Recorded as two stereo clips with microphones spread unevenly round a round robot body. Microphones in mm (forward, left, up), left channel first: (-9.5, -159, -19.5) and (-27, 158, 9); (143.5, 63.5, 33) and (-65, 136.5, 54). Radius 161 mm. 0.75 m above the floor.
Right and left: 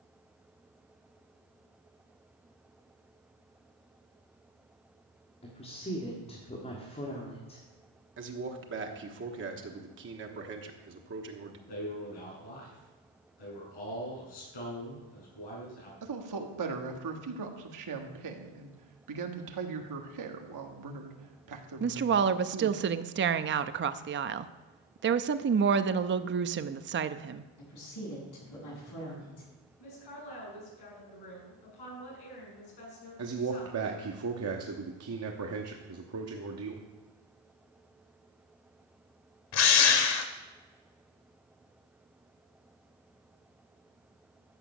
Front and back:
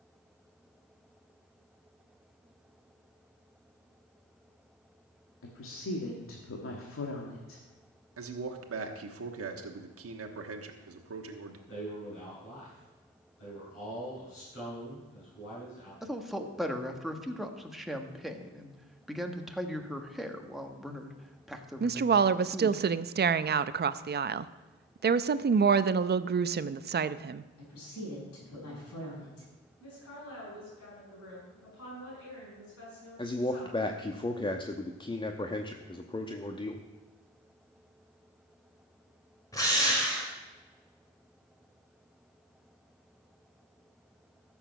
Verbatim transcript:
I proceeded to put my foot on it. As he walked back, he forecasted with keen apprehension his approaching ordeal. They were without life. They were all of stone as white as Ethel. Ethel felt better after a few drops of champagne and began to tidy her hair while Bernard packed the... Mister Waller was still sitting staring out across the aisle. There was something more than a little gruesome in the sight of him. I proceeded to put my foot on it. Miss Carlyle whisked out of the room. Upon what errand was Fessner? As he walked back, he forecasted with keen apprehension his approaching ordeal.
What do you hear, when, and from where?
5.4 s a woman speaking: 20° right, 1.5 m
8.2 s a man speaking: 150° left, 1.3 m
11.7 s a man speaking: 75° right, 7 m
16.0 s a man speaking: 70° left, 1.5 m
21.8 s a woman speaking: 140° left, 0.6 m
27.6 s a woman speaking: 55° right, 6 m
29.8 s a woman speaking: 70° right, 6.5 m
33.2 s a man speaking: 45° left, 1.0 m
39.5 s a drill: 100° right, 1.4 m